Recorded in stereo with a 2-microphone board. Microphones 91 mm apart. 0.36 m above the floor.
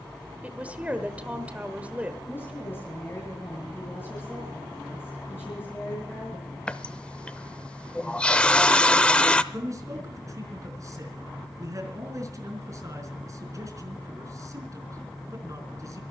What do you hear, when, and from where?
0.4 s a woman speaking: 15° right (ahead or behind), 1.4 m
2.3 s a woman speaking: 25° left (ahead or behind), 8 m
6.7 s a running tap: 10° left (ahead or behind), 0.5 m
9.5 s a man speaking: 35° right (ahead or behind), 4 m